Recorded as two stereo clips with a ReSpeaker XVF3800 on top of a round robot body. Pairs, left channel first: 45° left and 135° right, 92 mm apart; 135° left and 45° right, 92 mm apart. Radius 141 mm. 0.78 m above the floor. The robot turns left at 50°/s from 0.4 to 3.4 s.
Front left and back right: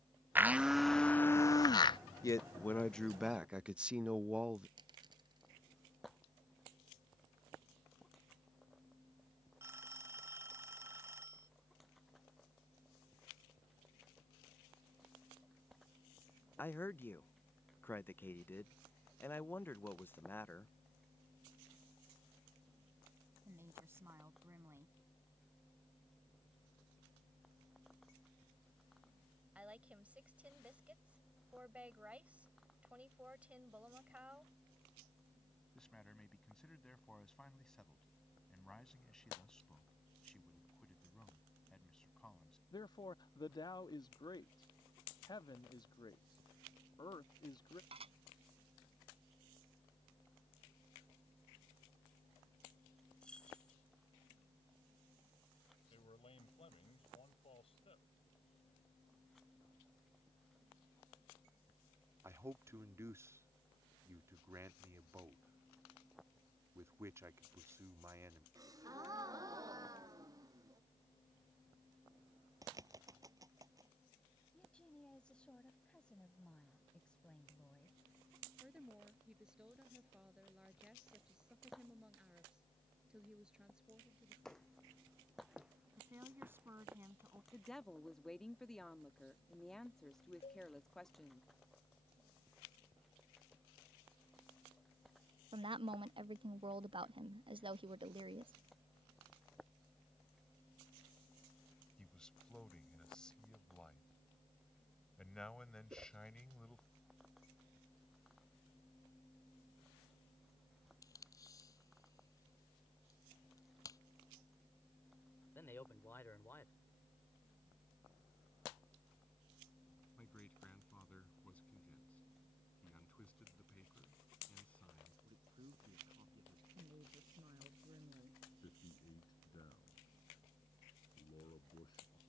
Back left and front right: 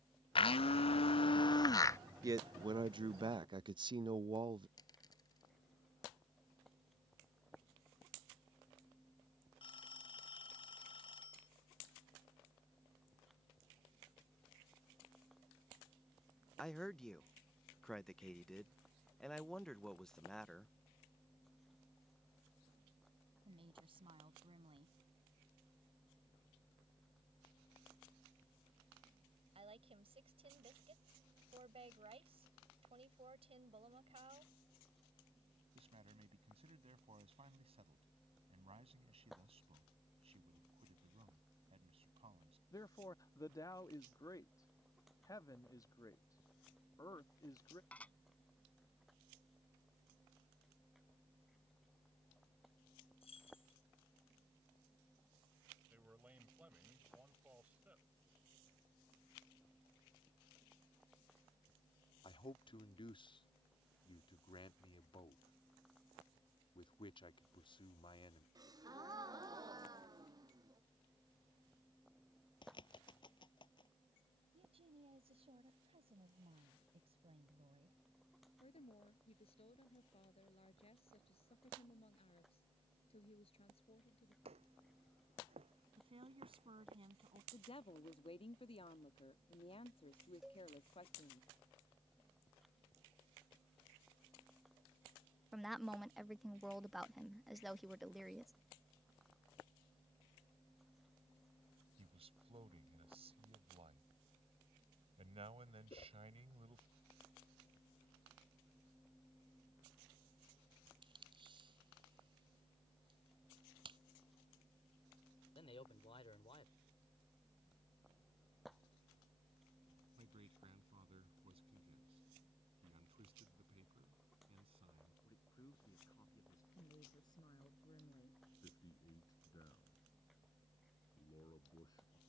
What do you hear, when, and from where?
0.3 s a blender: 155° left; by 2.0 s 75° left
2.2 s a man speaking: straight ahead; by 4.7 s 60° right
4.8 s a dropped coin: 175° right
9.6 s a phone ringing: 160° left
16.6 s a man speaking: 60° left
23.4 s a woman speaking: 70° right
29.6 s a woman speaking: 60° right
35.8 s a man speaking: 40° right
42.7 s a man speaking: 85° left
47.9 s dishes clattering: 150° right
53.2 s keys jangling: 125° left
55.9 s a man speaking: 30° left
62.2 s a man speaking: 165° left
68.5 s a gasp: 90° right
72.6 s a bird: 170° left
74.5 s a woman speaking: 35° right
78.6 s a woman speaking: 140° left
84.5 s footsteps: 40° right; by 87.0 s 65° right
86.0 s a woman speaking: 70° right
87.5 s a woman speaking: 130° left
90.4 s a cowbell: 40° left
95.5 s a woman speaking: 135° right
102.0 s a man speaking: 40° right
105.9 s a whoosh: 165° left
111.0 s tape being pulled: 10° right
115.5 s a man speaking: 110° left
120.2 s a man speaking: 30° right
125.2 s a man speaking: 170° right
126.7 s a woman speaking: straight behind
128.6 s a man speaking: 85° left